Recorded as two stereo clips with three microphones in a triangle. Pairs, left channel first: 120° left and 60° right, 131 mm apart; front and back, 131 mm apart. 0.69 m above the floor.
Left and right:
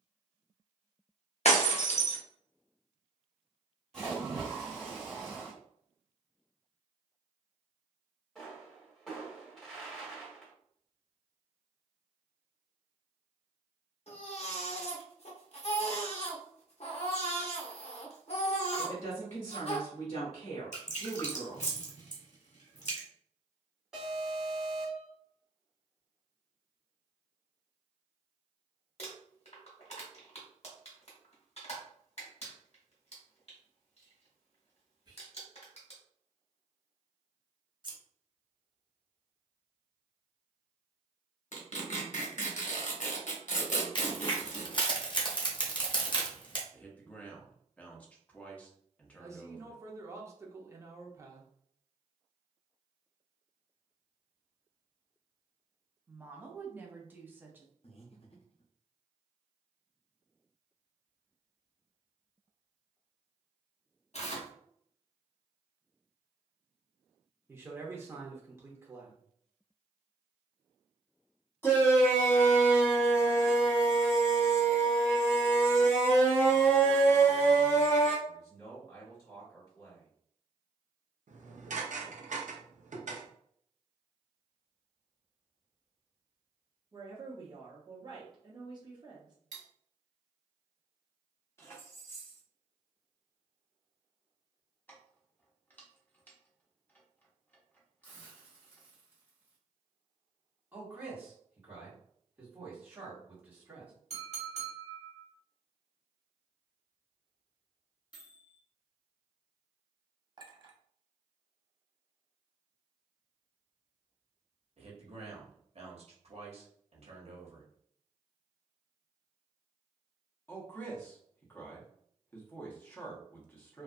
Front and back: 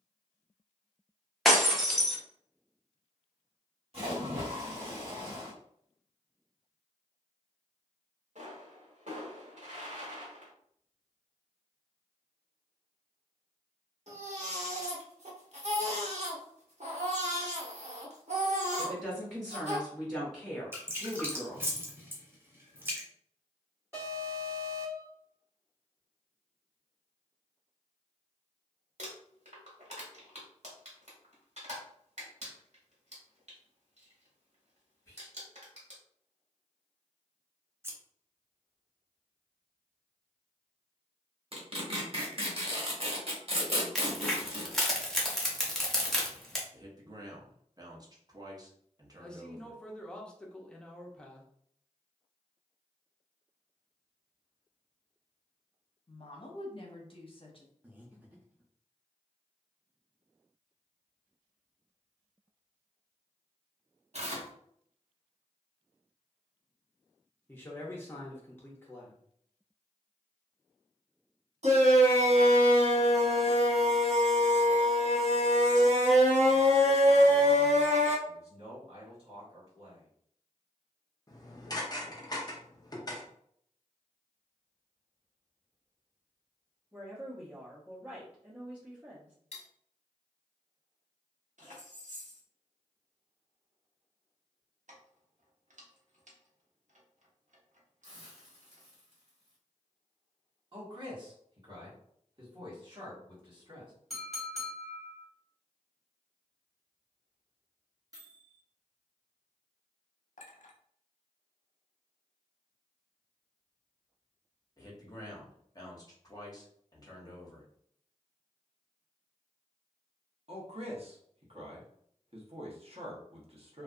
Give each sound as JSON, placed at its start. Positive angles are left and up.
{"t": 1.4, "sound": "breaking glass", "azimuth_deg": 90, "distance_m": 0.6}
{"t": 3.9, "sound": "a splash", "azimuth_deg": -155, "distance_m": 1.5}
{"t": 8.3, "sound": "a pop", "azimuth_deg": -155, "distance_m": 1.2}
{"t": 14.1, "sound": "a baby crying", "azimuth_deg": 155, "distance_m": 0.7}
{"t": 18.8, "sound": "a woman speaking", "azimuth_deg": 80, "distance_m": 1.1}
{"t": 20.7, "sound": "dripping", "azimuth_deg": 110, "distance_m": 0.9}
{"t": 23.9, "sound": "an alarm", "azimuth_deg": -140, "distance_m": 1.9}
{"t": 29.0, "sound": "crumpling", "azimuth_deg": 155, "distance_m": 1.0}
{"t": 35.0, "sound": "whispering", "azimuth_deg": -45, "distance_m": 1.2}
{"t": 37.8, "sound": "scissors", "azimuth_deg": -110, "distance_m": 0.6}
{"t": 41.5, "sound": "tearing paper", "azimuth_deg": 140, "distance_m": 0.8}
{"t": 44.0, "sound": "a crack", "azimuth_deg": 85, "distance_m": 0.6}
{"t": 46.7, "sound": "a man speaking", "azimuth_deg": -170, "distance_m": 0.6}
{"t": 49.2, "sound": "a man speaking", "azimuth_deg": -70, "distance_m": 0.5}
{"t": 56.1, "sound": "a woman speaking", "azimuth_deg": 10, "distance_m": 0.6}
{"t": 57.8, "sound": "breathing", "azimuth_deg": 105, "distance_m": 0.5}
{"t": 64.1, "sound": "tearing paper", "azimuth_deg": 150, "distance_m": 0.6}
{"t": 67.5, "sound": "a man speaking", "azimuth_deg": -40, "distance_m": 0.6}
{"t": 71.6, "sound": "a shout", "azimuth_deg": -170, "distance_m": 0.8}
{"t": 78.3, "sound": "a man speaking", "azimuth_deg": 170, "distance_m": 1.8}
{"t": 81.3, "sound": "dishes clattering", "azimuth_deg": -60, "distance_m": 0.5}
{"t": 86.9, "sound": "a woman speaking", "azimuth_deg": -105, "distance_m": 0.9}
{"t": 89.5, "sound": "cutlery clinking", "azimuth_deg": -35, "distance_m": 0.8}
{"t": 91.6, "sound": "keys jangling", "azimuth_deg": -170, "distance_m": 0.8}
{"t": 94.9, "sound": "keys jangling", "azimuth_deg": -165, "distance_m": 0.7}
{"t": 98.0, "sound": "a hiss", "azimuth_deg": -135, "distance_m": 1.3}
{"t": 100.7, "sound": "a man speaking", "azimuth_deg": -135, "distance_m": 1.7}
{"t": 104.1, "sound": "a clink", "azimuth_deg": -90, "distance_m": 1.2}
{"t": 108.1, "sound": "a microwave", "azimuth_deg": 145, "distance_m": 0.9}
{"t": 110.4, "sound": "a clink", "azimuth_deg": -5, "distance_m": 0.5}
{"t": 114.8, "sound": "a man speaking", "azimuth_deg": -55, "distance_m": 0.9}
{"t": 120.5, "sound": "a man speaking", "azimuth_deg": -165, "distance_m": 0.9}